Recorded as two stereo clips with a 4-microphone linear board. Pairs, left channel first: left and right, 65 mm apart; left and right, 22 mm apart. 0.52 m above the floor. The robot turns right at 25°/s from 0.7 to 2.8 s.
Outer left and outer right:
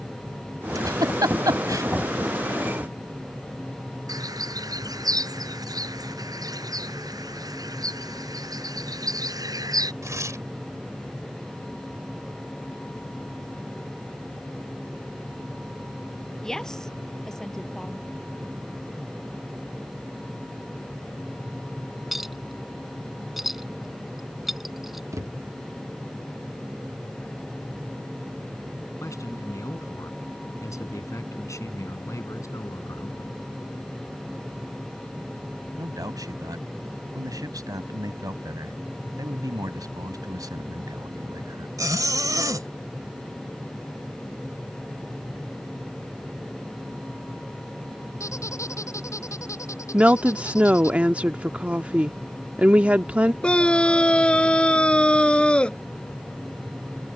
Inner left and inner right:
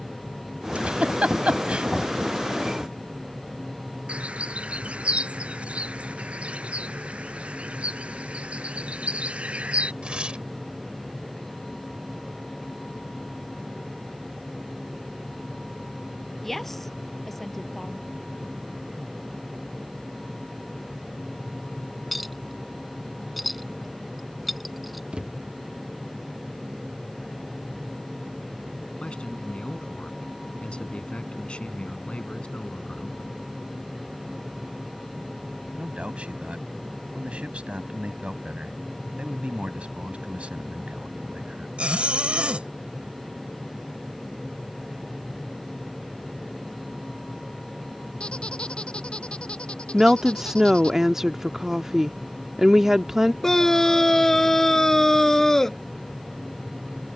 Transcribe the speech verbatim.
Yes, assented Tom. Question in the old form is that the effect machinery on labor is no longer open. No doubt, she thought. When the ship stopped and they felt better, they would be more disposed to a sentimentality later. Melted snow answered for coffee, and we had plenty.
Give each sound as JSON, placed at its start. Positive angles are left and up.
{"t": 0.8, "sound": "a giggle", "side_deg": -75}
{"t": 4.1, "sound": "a bird", "side_deg": -70}
{"t": 10.0, "sound": "tearing paper", "side_deg": -50}
{"t": 16.4, "sound": "a woman speaking", "side_deg": 5}
{"t": 22.1, "sound": "a clink", "side_deg": -5}
{"t": 25.1, "sound": "a thud", "side_deg": -50}
{"t": 29.0, "sound": "a man speaking", "side_deg": 50}
{"t": 35.8, "sound": "a man speaking", "side_deg": -70}
{"t": 41.8, "sound": "a zipper", "side_deg": -65}
{"t": 48.2, "sound": "a squeak", "side_deg": 50}
{"t": 49.9, "sound": "a woman speaking", "side_deg": -20}
{"t": 53.4, "sound": "a scream", "side_deg": 15}